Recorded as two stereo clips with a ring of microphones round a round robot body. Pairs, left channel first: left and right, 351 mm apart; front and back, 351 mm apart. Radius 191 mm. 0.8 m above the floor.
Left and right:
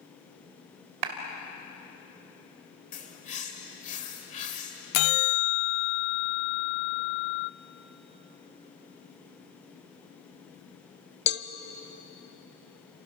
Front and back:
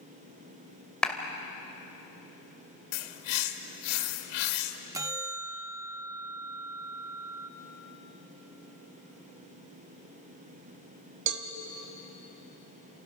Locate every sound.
1.0 s a clap: 85° right, 2.5 m
2.9 s a bird: 15° left, 1.4 m
4.9 s a bell: 100° left, 0.5 m
11.3 s a cowbell: 145° left, 0.9 m